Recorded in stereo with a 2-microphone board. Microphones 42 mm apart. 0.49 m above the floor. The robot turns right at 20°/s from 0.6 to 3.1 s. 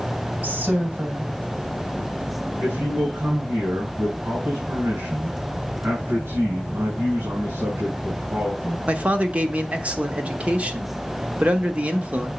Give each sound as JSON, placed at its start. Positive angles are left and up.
{"t": 0.4, "sound": "a woman speaking", "side_deg": -35, "distance_m": 2.5}
{"t": 2.6, "sound": "a man speaking", "side_deg": -70, "distance_m": 3.5}
{"t": 8.9, "sound": "a man speaking", "side_deg": -35, "distance_m": 0.8}